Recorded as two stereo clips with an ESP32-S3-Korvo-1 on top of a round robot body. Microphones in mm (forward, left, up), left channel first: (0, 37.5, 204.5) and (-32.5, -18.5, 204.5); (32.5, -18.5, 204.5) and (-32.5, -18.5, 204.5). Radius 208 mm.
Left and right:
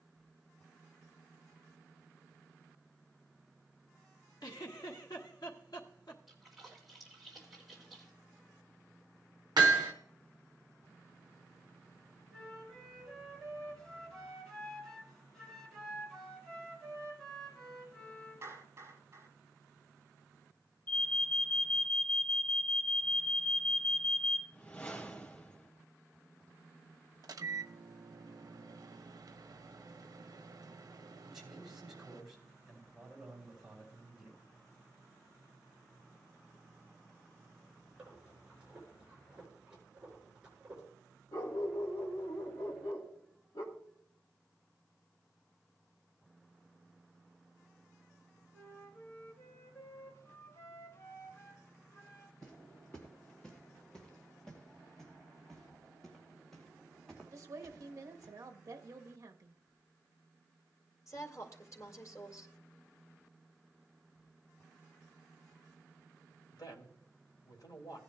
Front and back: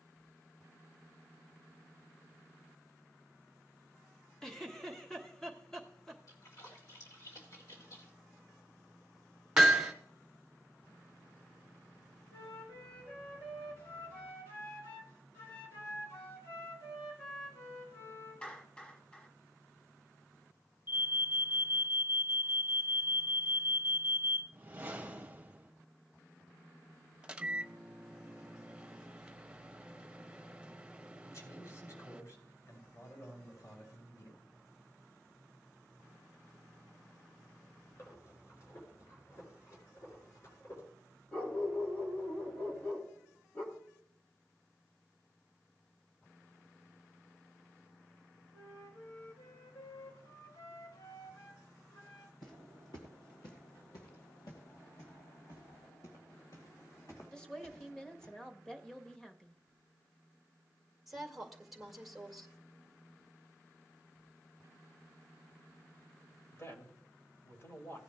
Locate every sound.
4.4 s a giggle: 85° left, 1.3 m
6.3 s a splash: 30° right, 2.5 m
9.6 s hammering: 95° right, 0.8 m
12.3 s a flute: 20° right, 1.8 m
18.4 s a clap: 65° right, 6.5 m
20.9 s an alarm: 115° left, 1.4 m
24.5 s a whoosh: 125° left, 1.9 m
27.2 s a microwave: 105° right, 0.8 m
31.2 s a man speaking: 40° right, 5 m
38.0 s breathing: 45° right, 5.5 m
41.3 s a dog barking: 65° left, 2 m
48.5 s a flute: 20° left, 1.7 m
52.4 s footsteps: 15° left, 0.9 m; by 58.3 s 25° right, 5 m
57.3 s a woman speaking: 80° right, 1.2 m
61.1 s a woman speaking: 95° left, 2 m
66.5 s a man speaking: 50° left, 2.5 m